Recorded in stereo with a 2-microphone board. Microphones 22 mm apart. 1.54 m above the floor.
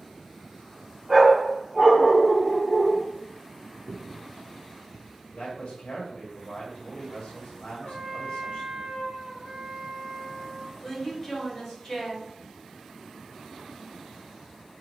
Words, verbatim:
Black was carefully provided holy vessels, lamps, and other such things. Will you join us, Jack?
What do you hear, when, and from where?
1.1 s a dog barking: 35° right (ahead or behind), 1.4 m; by 3.1 s 40° left (ahead or behind), 1.6 m
3.7 s a crack: 85° right, 0.6 m
5.3 s a man speaking: 65° left (ahead or behind), 0.8 m
7.8 s a trumpet: 15° right (ahead or behind), 1.7 m
10.8 s a woman speaking: 10° left (ahead or behind), 1.4 m